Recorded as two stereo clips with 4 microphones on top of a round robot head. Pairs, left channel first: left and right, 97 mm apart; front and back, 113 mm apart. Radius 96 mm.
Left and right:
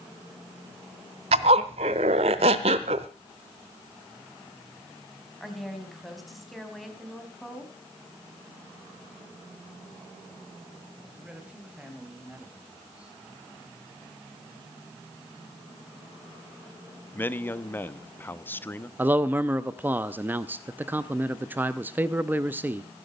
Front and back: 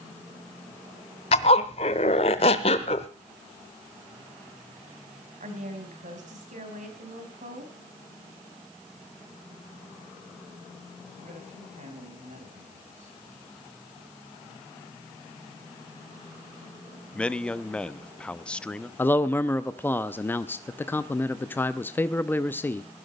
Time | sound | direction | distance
1.3 | a zipper | 50° right | 0.7 m
5.4 | a woman speaking | straight behind | 4 m
11.2 | a man speaking | 170° right | 5 m
17.1 | a man speaking | 65° left | 0.8 m
19.0 | a man speaking | 50° right | 0.7 m